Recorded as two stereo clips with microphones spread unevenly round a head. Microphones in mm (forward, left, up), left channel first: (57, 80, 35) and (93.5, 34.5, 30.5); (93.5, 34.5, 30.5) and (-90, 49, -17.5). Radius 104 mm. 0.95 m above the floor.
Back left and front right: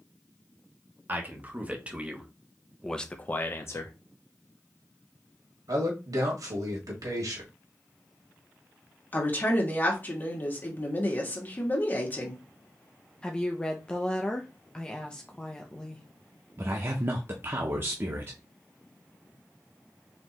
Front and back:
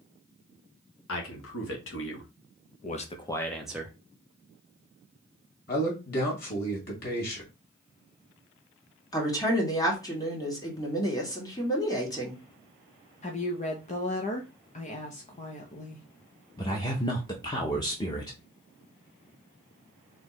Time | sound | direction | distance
1.1 | a man speaking | 5° left | 2 m
5.7 | a man speaking | 55° right | 2.0 m
9.1 | a woman speaking | 70° left | 2.5 m
13.2 | a woman speaking | 55° left | 0.9 m
16.6 | a man speaking | 85° right | 0.5 m